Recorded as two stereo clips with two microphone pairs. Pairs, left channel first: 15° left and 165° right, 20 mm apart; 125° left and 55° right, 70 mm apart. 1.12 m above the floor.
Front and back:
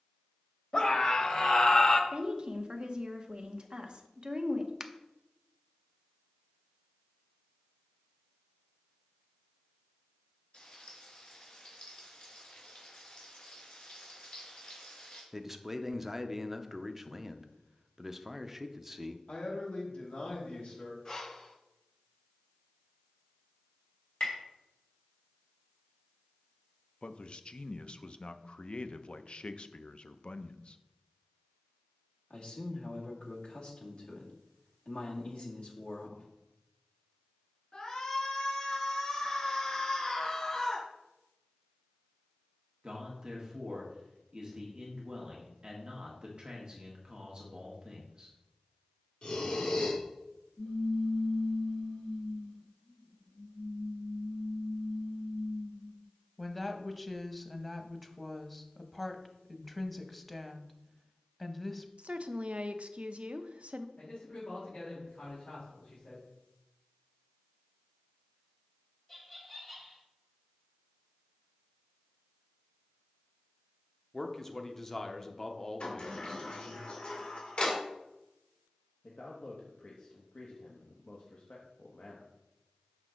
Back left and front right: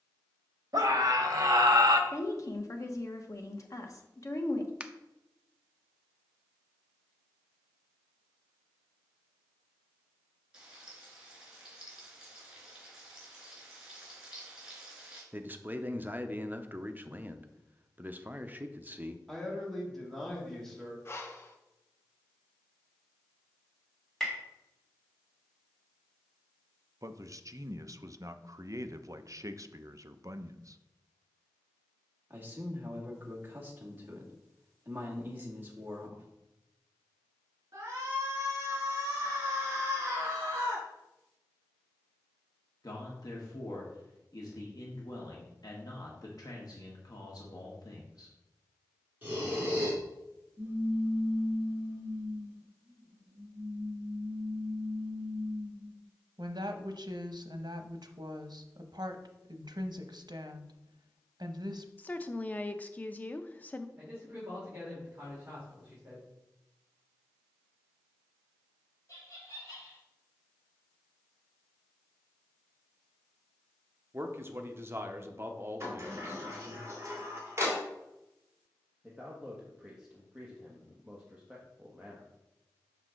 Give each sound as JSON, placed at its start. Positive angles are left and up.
{"t": 0.7, "sound": "a scream", "azimuth_deg": -25, "distance_m": 1.7}
{"t": 2.1, "sound": "a woman speaking", "azimuth_deg": 160, "distance_m": 1.0}
{"t": 4.8, "sound": "a finger snap", "azimuth_deg": -115, "distance_m": 0.5}
{"t": 10.5, "sound": "frying", "azimuth_deg": 20, "distance_m": 3.0}
{"t": 15.3, "sound": "a man speaking", "azimuth_deg": -95, "distance_m": 0.6}
{"t": 19.3, "sound": "a man speaking", "azimuth_deg": 35, "distance_m": 2.5}
{"t": 21.1, "sound": "breathing", "azimuth_deg": 75, "distance_m": 0.8}
{"t": 24.2, "sound": "tapping", "azimuth_deg": 40, "distance_m": 1.8}
{"t": 27.0, "sound": "a man speaking", "azimuth_deg": -20, "distance_m": 0.5}
{"t": 32.3, "sound": "a man speaking", "azimuth_deg": 5, "distance_m": 1.9}
{"t": 37.7, "sound": "a shout", "azimuth_deg": -30, "distance_m": 2.0}
{"t": 42.8, "sound": "a man speaking", "azimuth_deg": 150, "distance_m": 1.3}
{"t": 49.2, "sound": "breathing", "azimuth_deg": 5, "distance_m": 3.5}
{"t": 50.6, "sound": "a pop", "azimuth_deg": 0, "distance_m": 1.2}
{"t": 56.4, "sound": "a woman speaking", "azimuth_deg": -70, "distance_m": 0.8}
{"t": 62.0, "sound": "a woman speaking", "azimuth_deg": -165, "distance_m": 0.6}
{"t": 64.0, "sound": "a man speaking", "azimuth_deg": 15, "distance_m": 3.5}
{"t": 69.1, "sound": "laughter", "azimuth_deg": 85, "distance_m": 3.5}
{"t": 74.1, "sound": "a man speaking", "azimuth_deg": -45, "distance_m": 0.8}
{"t": 75.8, "sound": "a sliding door", "azimuth_deg": -5, "distance_m": 2.5}
{"t": 79.0, "sound": "a man speaking", "azimuth_deg": 20, "distance_m": 1.2}